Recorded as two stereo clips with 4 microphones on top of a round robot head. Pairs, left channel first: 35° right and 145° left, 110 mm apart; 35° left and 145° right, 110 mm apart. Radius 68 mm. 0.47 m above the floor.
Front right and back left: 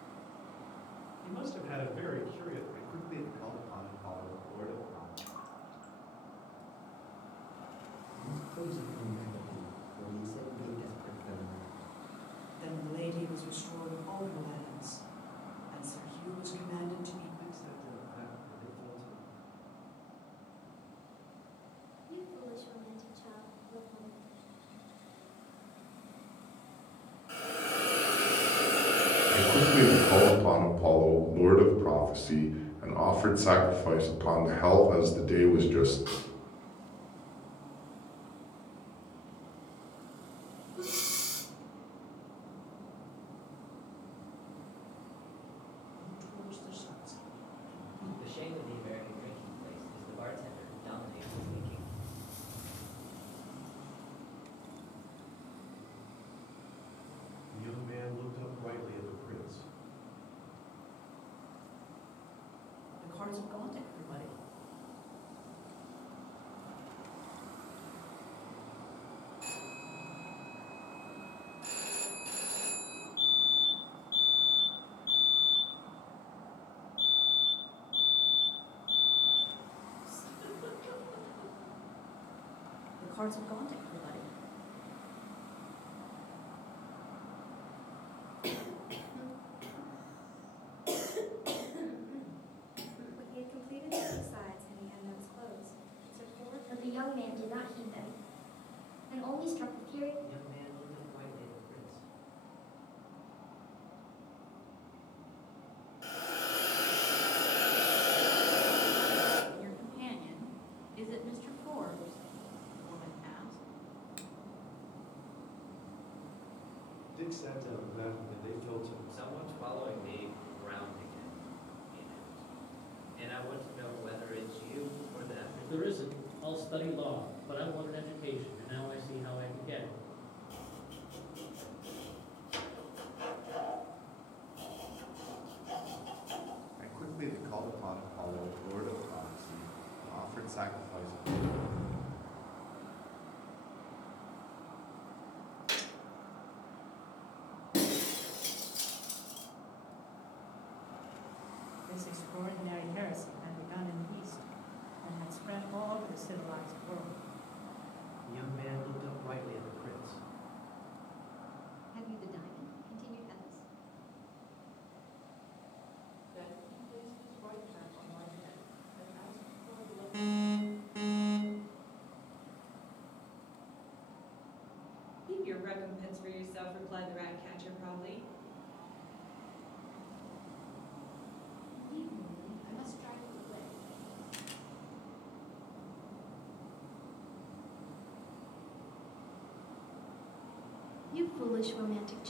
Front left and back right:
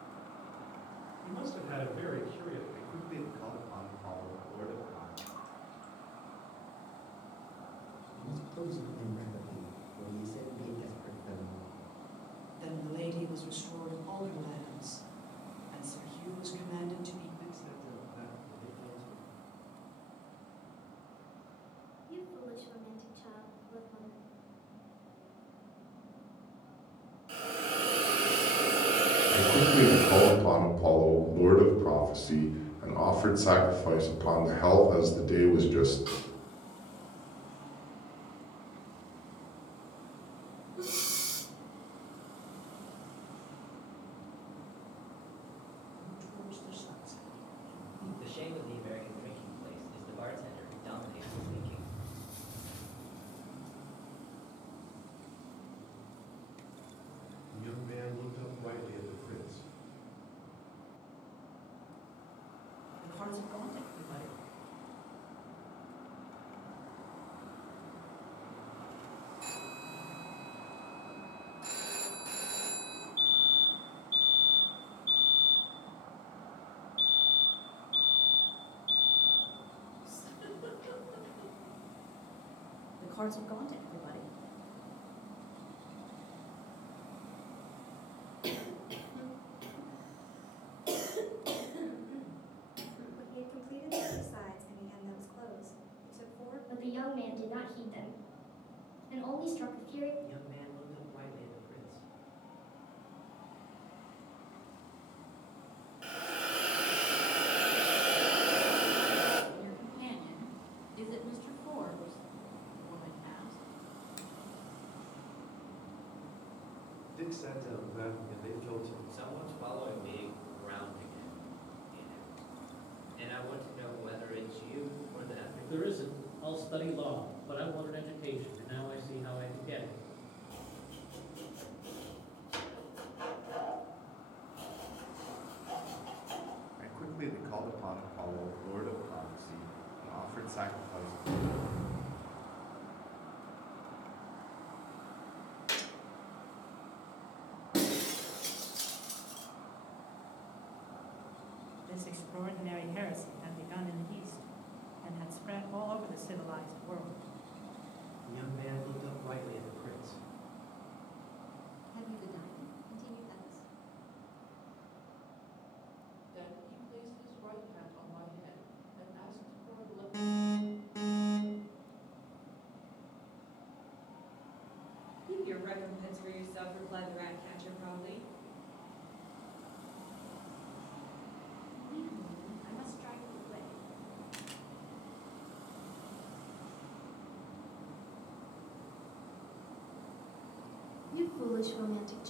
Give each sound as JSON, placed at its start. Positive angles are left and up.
{"t": 1.2, "sound": "a man speaking", "azimuth_deg": -110, "distance_m": 1.2}
{"t": 2.7, "sound": "a man speaking", "azimuth_deg": -85, "distance_m": 1.0}
{"t": 5.2, "sound": "a splash", "azimuth_deg": 5, "distance_m": 0.8}
{"t": 8.1, "sound": "a man speaking", "azimuth_deg": -10, "distance_m": 1.4}
{"t": 12.6, "sound": "a woman speaking", "azimuth_deg": -100, "distance_m": 1.4}
{"t": 17.4, "sound": "a man speaking", "azimuth_deg": 10, "distance_m": 2.0}
{"t": 22.1, "sound": "a woman speaking", "azimuth_deg": -25, "distance_m": 1.2}
{"t": 27.3, "sound": "a hiss", "azimuth_deg": -105, "distance_m": 1.0}
{"t": 29.3, "sound": "a man speaking", "azimuth_deg": 35, "distance_m": 1.2}
{"t": 36.1, "sound": "a snare drum", "azimuth_deg": -150, "distance_m": 2.0}
{"t": 40.8, "sound": "breathing", "azimuth_deg": -135, "distance_m": 1.4}
{"t": 46.0, "sound": "a woman speaking", "azimuth_deg": -120, "distance_m": 1.6}
{"t": 48.2, "sound": "a man speaking", "azimuth_deg": -175, "distance_m": 1.7}
{"t": 51.1, "sound": "an explosion", "azimuth_deg": -25, "distance_m": 1.5}
{"t": 57.5, "sound": "a man speaking", "azimuth_deg": 30, "distance_m": 2.0}
{"t": 63.0, "sound": "a woman speaking", "azimuth_deg": -165, "distance_m": 1.1}
{"t": 69.4, "sound": "a phone ringing", "azimuth_deg": 160, "distance_m": 1.7}
{"t": 73.2, "sound": "a fire alarm", "azimuth_deg": 5, "distance_m": 1.9}
{"t": 80.0, "sound": "a giggle", "azimuth_deg": 10, "distance_m": 1.2}
{"t": 83.0, "sound": "a woman speaking", "azimuth_deg": 10, "distance_m": 0.8}
{"t": 88.4, "sound": "a cough", "azimuth_deg": -155, "distance_m": 0.8}
{"t": 93.2, "sound": "a woman speaking", "azimuth_deg": 85, "distance_m": 1.1}
{"t": 96.7, "sound": "a woman speaking", "azimuth_deg": 10, "distance_m": 2.0}
{"t": 100.2, "sound": "a man speaking", "azimuth_deg": -10, "distance_m": 1.4}
{"t": 106.0, "sound": "a hiss", "azimuth_deg": -70, "distance_m": 0.7}
{"t": 109.5, "sound": "a woman speaking", "azimuth_deg": 40, "distance_m": 1.2}
{"t": 114.2, "sound": "a finger snap", "azimuth_deg": 75, "distance_m": 0.6}
{"t": 117.2, "sound": "a man speaking", "azimuth_deg": -40, "distance_m": 1.5}
{"t": 119.1, "sound": "a man speaking", "azimuth_deg": -135, "distance_m": 1.9}
{"t": 125.6, "sound": "a man speaking", "azimuth_deg": 0, "distance_m": 0.9}
{"t": 130.5, "sound": "chopping", "azimuth_deg": -35, "distance_m": 1.8}
{"t": 136.8, "sound": "a man speaking", "azimuth_deg": 175, "distance_m": 0.8}
{"t": 141.3, "sound": "an explosion", "azimuth_deg": -5, "distance_m": 0.9}
{"t": 145.7, "sound": "a gunshot", "azimuth_deg": 90, "distance_m": 0.8}
{"t": 147.7, "sound": "breaking glass", "azimuth_deg": -55, "distance_m": 1.0}
{"t": 151.9, "sound": "a man speaking", "azimuth_deg": 165, "distance_m": 0.7}
{"t": 158.3, "sound": "a man speaking", "azimuth_deg": -150, "distance_m": 0.8}
{"t": 161.9, "sound": "a woman speaking", "azimuth_deg": 40, "distance_m": 0.9}
{"t": 166.3, "sound": "a woman speaking", "azimuth_deg": -105, "distance_m": 1.5}
{"t": 170.1, "sound": "an alarm", "azimuth_deg": 85, "distance_m": 0.8}
{"t": 175.3, "sound": "a woman speaking", "azimuth_deg": -115, "distance_m": 1.5}
{"t": 181.8, "sound": "a woman speaking", "azimuth_deg": -20, "distance_m": 0.8}
{"t": 184.3, "sound": "a camera shutter", "azimuth_deg": -60, "distance_m": 0.5}
{"t": 191.1, "sound": "a woman speaking", "azimuth_deg": 45, "distance_m": 0.8}